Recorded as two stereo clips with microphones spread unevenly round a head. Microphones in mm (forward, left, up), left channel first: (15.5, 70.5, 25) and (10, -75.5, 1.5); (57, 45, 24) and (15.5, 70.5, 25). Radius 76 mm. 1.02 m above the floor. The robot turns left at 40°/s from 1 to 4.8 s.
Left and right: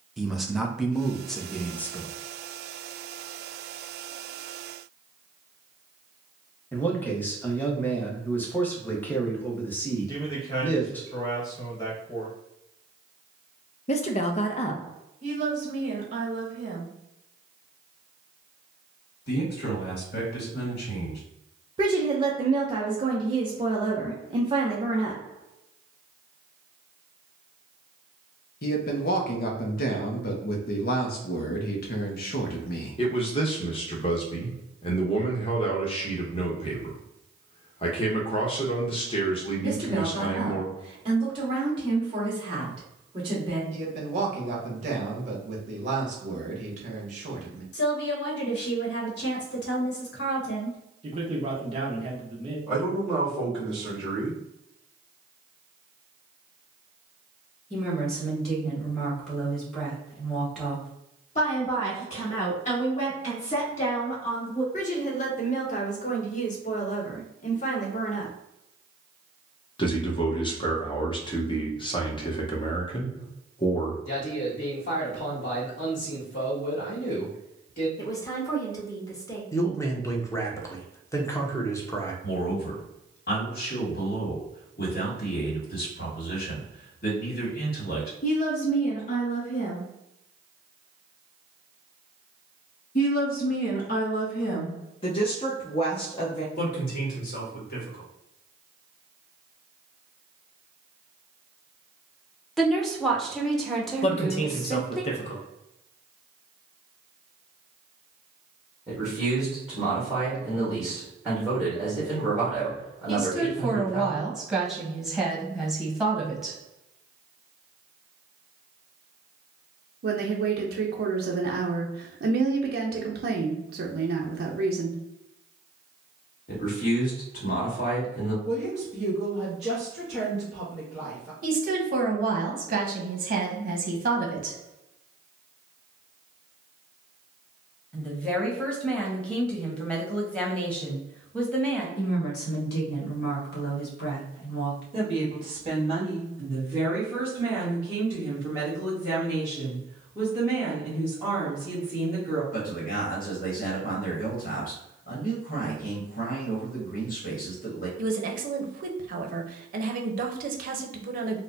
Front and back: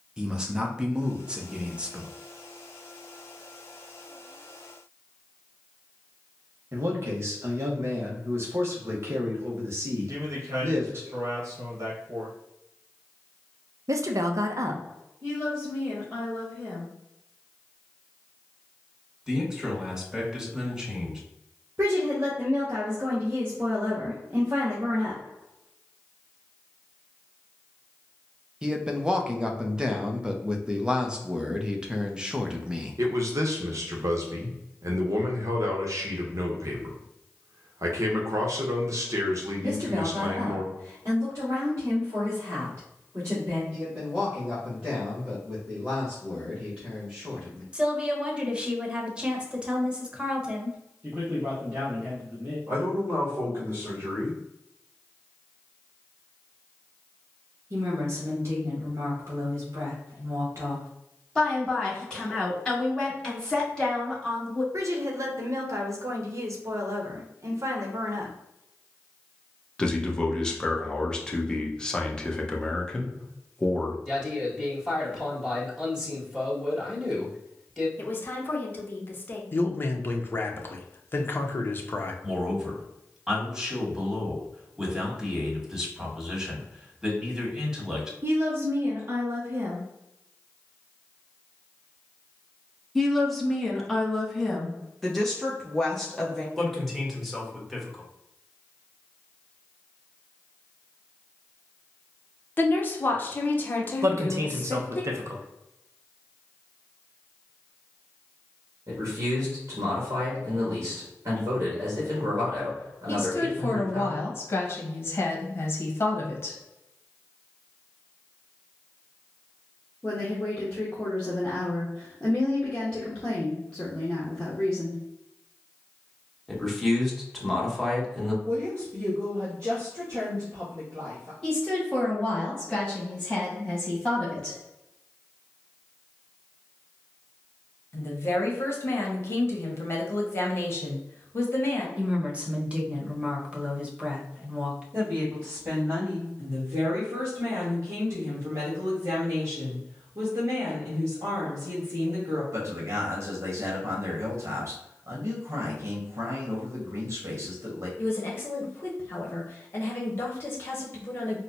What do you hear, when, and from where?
0.2 s a man speaking: 155° right, 0.5 m; by 2.1 s 160° left, 0.5 m
6.7 s a man speaking: 170° left, 0.8 m
10.1 s a man speaking: 160° left, 1.2 m
13.9 s a woman speaking: 140° left, 0.5 m
15.2 s a woman speaking: 130° right, 1.4 m
19.3 s a man speaking: 70° left, 1.8 m
21.8 s a woman speaking: 145° right, 0.5 m
28.6 s a man speaking: 75° left, 0.6 m
33.0 s a man speaking: 145° left, 0.9 m
39.6 s a woman speaking: 150° right, 1.7 m
43.7 s a man speaking: 130° right, 1.3 m
47.7 s a woman speaking: 75° left, 1.2 m
51.0 s a man speaking: 145° right, 0.9 m
52.7 s a man speaking: 175° right, 1.5 m
57.7 s a woman speaking: straight behind, 1.6 m
61.4 s a woman speaking: 45° left, 1.8 m
64.7 s a woman speaking: 135° left, 0.9 m
69.8 s a man speaking: 35° left, 0.8 m
74.0 s a man speaking: 60° left, 1.6 m
78.0 s a woman speaking: 20° left, 1.0 m
79.5 s a man speaking: 15° left, 0.8 m
82.2 s a man speaking: 70° left, 1.7 m
88.2 s a woman speaking: 125° left, 0.7 m
93.0 s a woman speaking: 55° left, 1.0 m
95.0 s a woman speaking: 50° left, 0.7 m
96.6 s a man speaking: 55° left, 1.5 m
102.6 s a woman speaking: 10° right, 0.8 m
104.0 s a man speaking: 140° left, 0.6 m
108.9 s a man speaking: 175° right, 1.5 m
113.1 s a woman speaking: 10° right, 1.0 m
120.0 s a woman speaking: 110° right, 0.6 m
126.5 s a man speaking: 55° left, 1.4 m
128.4 s a woman speaking: 175° right, 1.7 m
131.4 s a woman speaking: 110° right, 1.1 m
137.9 s a woman speaking: 5° left, 1.2 m
142.0 s a woman speaking: 85° left, 1.2 m
144.9 s a woman speaking: 145° right, 1.9 m
146.4 s a woman speaking: 170° right, 1.4 m
152.5 s a man speaking: 125° left, 1.0 m
158.0 s a woman speaking: 80° right, 0.7 m